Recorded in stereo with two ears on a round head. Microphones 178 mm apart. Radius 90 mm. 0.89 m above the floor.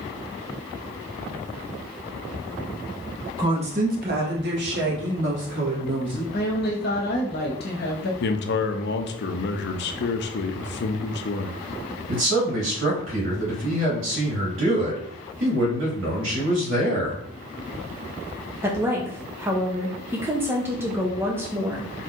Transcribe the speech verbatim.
Constance patted their shaggy, mouse-colored noses. I only thought I'd like to have it. The entire monster measured scarcely a finger's length. It suddenly struck Peter that if he hadn't seen her do it, he wouldn't have known she was there. At length, however, he consented to go once more,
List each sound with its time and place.
3.4 s a woman speaking: 20° right (ahead or behind), 0.8 m; by 6.2 s 70° right (ahead or behind), 3 m
6.3 s a woman speaking: 55° left (ahead or behind), 1.3 m
8.2 s a man speaking: 60° left (ahead or behind), 0.6 m
12.1 s a man speaking: 65° right (ahead or behind), 2.5 m
18.6 s a woman speaking: 10° right (ahead or behind), 0.7 m